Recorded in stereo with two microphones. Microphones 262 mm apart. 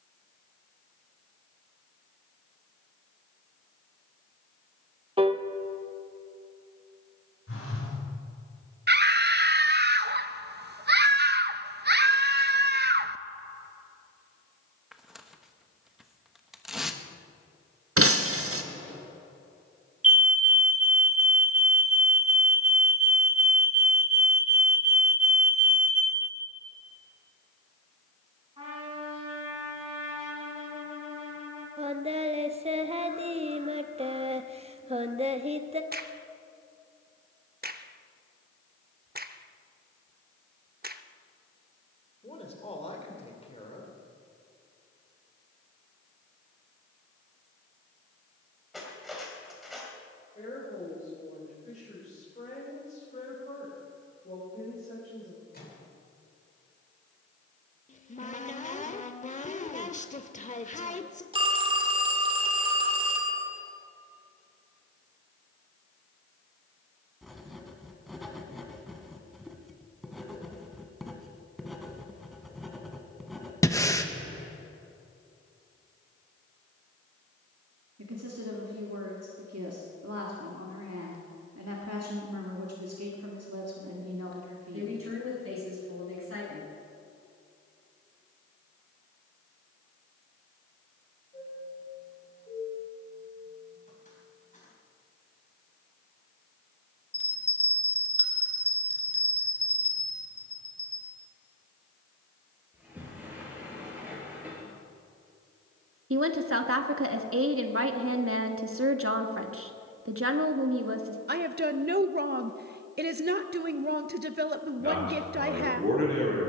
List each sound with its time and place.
5.2 s a piano: 20° right (ahead or behind), 0.9 m
7.5 s a phone buzzing: 60° left (ahead or behind), 4.5 m
8.9 s a scream: 40° right (ahead or behind), 0.5 m
14.9 s tearing paper: centre (ahead or behind), 1.1 m
18.0 s breaking glass: 60° right (ahead or behind), 1.0 m
20.0 s a fire alarm: 30° right (ahead or behind), 1.9 m
28.6 s a trumpet: 25° right (ahead or behind), 5.5 m
31.8 s singing: 25° right (ahead or behind), 0.8 m
35.9 s a crack: 40° right (ahead or behind), 0.7 m
42.2 s a man speaking: 25° left (ahead or behind), 2.5 m
48.7 s cutlery clinking: centre (ahead or behind), 3.5 m
50.4 s a woman speaking: 30° left (ahead or behind), 4.5 m
55.5 s a microwave: 40° left (ahead or behind), 3 m
57.9 s a cupboard door: 30° left (ahead or behind), 0.8 m
61.3 s a phone ringing: 20° right (ahead or behind), 1.9 m
67.2 s writing: centre (ahead or behind), 1.8 m
73.6 s breathing: 10° left (ahead or behind), 0.9 m
78.0 s a woman speaking: 80° right, 1.9 m
84.7 s a woman speaking: 60° right (ahead or behind), 7 m
91.3 s a chime: 30° left (ahead or behind), 4.5 m
97.1 s a bell: 20° left (ahead or behind), 2.0 m
102.7 s a sliding door: 5° right (ahead or behind), 5 m
106.1 s a woman speaking: 60° right (ahead or behind), 1.2 m
111.3 s a woman speaking: 40° right (ahead or behind), 0.6 m
114.8 s a man speaking: 40° right (ahead or behind), 7 m